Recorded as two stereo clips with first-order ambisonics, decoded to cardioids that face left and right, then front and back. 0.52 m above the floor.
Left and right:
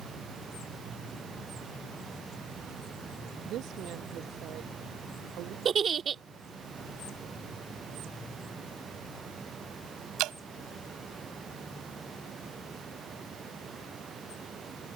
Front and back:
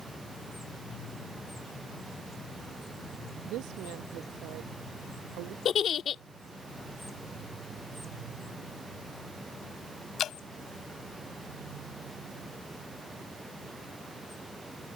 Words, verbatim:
This man looks like a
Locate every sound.
3.5 s a woman speaking: 140° right
5.7 s a giggle: 40° right
10.2 s dripping: 55° right